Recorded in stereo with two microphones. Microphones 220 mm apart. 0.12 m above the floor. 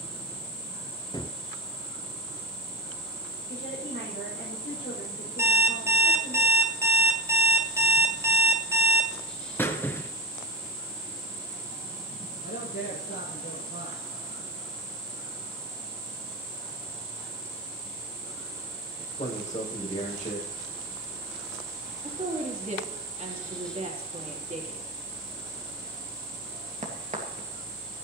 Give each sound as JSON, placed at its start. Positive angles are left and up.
{"t": 1.1, "sound": "a gunshot", "side_deg": 20, "distance_m": 0.7}
{"t": 3.5, "sound": "a woman speaking", "side_deg": 60, "distance_m": 5.5}
{"t": 5.4, "sound": "an alarm clock", "side_deg": -10, "distance_m": 1.4}
{"t": 9.6, "sound": "a squeak", "side_deg": 10, "distance_m": 1.3}
{"t": 12.4, "sound": "a man speaking", "side_deg": 70, "distance_m": 3.0}
{"t": 19.0, "sound": "a man speaking", "side_deg": 35, "distance_m": 7.5}
{"t": 22.0, "sound": "a woman speaking", "side_deg": -35, "distance_m": 3.5}
{"t": 26.8, "sound": "a crack", "side_deg": -35, "distance_m": 2.5}